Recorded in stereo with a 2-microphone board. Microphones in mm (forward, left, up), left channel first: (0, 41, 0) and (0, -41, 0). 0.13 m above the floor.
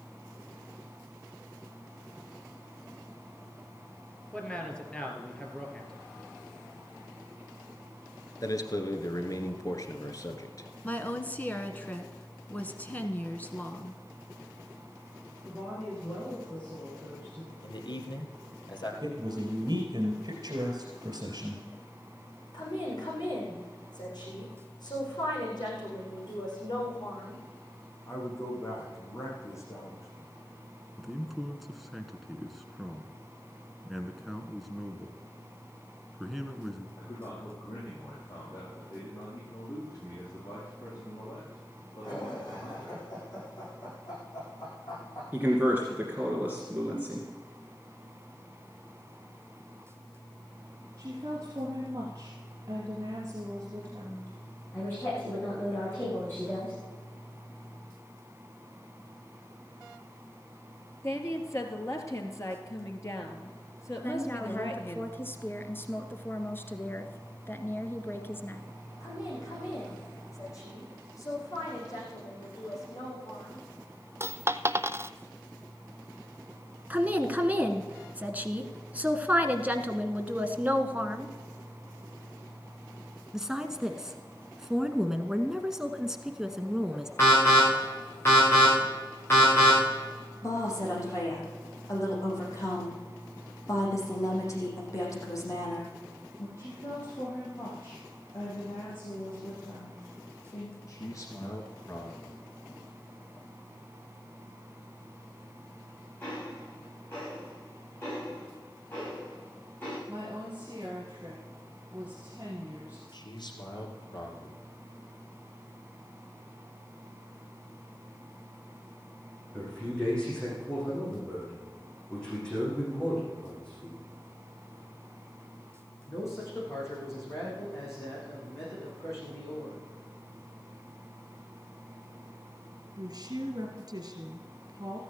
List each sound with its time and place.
4.3 s a man speaking: 10° left (ahead or behind), 2.5 m
8.4 s a man speaking: 45° left (ahead or behind), 1.7 m
10.8 s a woman speaking: 20° left (ahead or behind), 1.1 m
15.4 s a woman speaking: 15° left (ahead or behind), 8 m
17.6 s a man speaking: 65° left (ahead or behind), 2.5 m
19.0 s a man speaking: 55° right (ahead or behind), 2.5 m
22.5 s a woman speaking: 55° left (ahead or behind), 8 m
28.1 s a man speaking: 35° left (ahead or behind), 6.5 m
31.0 s a man speaking: centre (ahead or behind), 1.4 m
37.0 s a man speaking: 55° left (ahead or behind), 7 m
42.0 s laughter: 50° left (ahead or behind), 9 m
45.3 s a man speaking: 25° right (ahead or behind), 2 m
51.0 s a woman speaking: 40° right (ahead or behind), 3 m
54.7 s a woman speaking: 25° left (ahead or behind), 9 m
61.0 s a woman speaking: 40° left (ahead or behind), 2 m
64.0 s a woman speaking: 30° left (ahead or behind), 1.4 m
69.0 s a woman speaking: 40° left (ahead or behind), 7.5 m
74.2 s a dropped coin: 30° right (ahead or behind), 0.5 m
76.9 s a woman speaking: 20° right (ahead or behind), 1.1 m
83.3 s a woman speaking: 5° right (ahead or behind), 1.1 m
87.2 s an alarm: 30° left (ahead or behind), 8.5 m
90.4 s a woman speaking: 40° left (ahead or behind), 5.5 m
96.6 s a woman speaking: 35° left (ahead or behind), 5.5 m
100.9 s a man speaking: 40° left (ahead or behind), 2.5 m
106.2 s ticking: 25° left (ahead or behind), 8.5 m
110.1 s a woman speaking: 20° right (ahead or behind), 4 m
113.1 s a man speaking: 60° left (ahead or behind), 4 m
119.5 s a man speaking: 10° left (ahead or behind), 8.5 m
126.1 s a man speaking: 30° left (ahead or behind), 7.5 m
133.0 s a woman speaking: 55° right (ahead or behind), 2 m